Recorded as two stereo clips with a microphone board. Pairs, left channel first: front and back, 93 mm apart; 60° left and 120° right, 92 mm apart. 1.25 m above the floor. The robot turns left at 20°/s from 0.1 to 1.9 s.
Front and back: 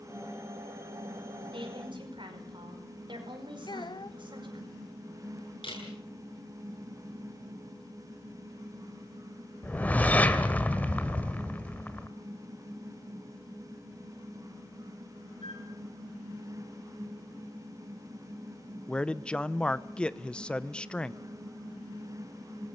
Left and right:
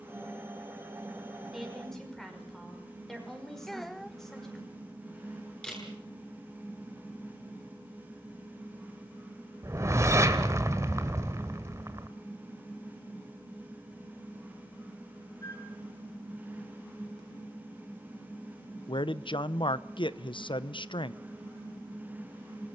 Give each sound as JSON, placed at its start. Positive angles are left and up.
{"t": 1.5, "sound": "a woman speaking", "azimuth_deg": 155, "distance_m": 5.0}
{"t": 3.7, "sound": "a child speaking", "azimuth_deg": -30, "distance_m": 0.6}
{"t": 5.6, "sound": "a camera shutter", "azimuth_deg": -20, "distance_m": 8.0}
{"t": 9.6, "sound": "a whoosh", "azimuth_deg": -70, "distance_m": 1.5}
{"t": 15.4, "sound": "a flute", "azimuth_deg": 10, "distance_m": 5.0}
{"t": 18.9, "sound": "a man speaking", "azimuth_deg": 80, "distance_m": 0.7}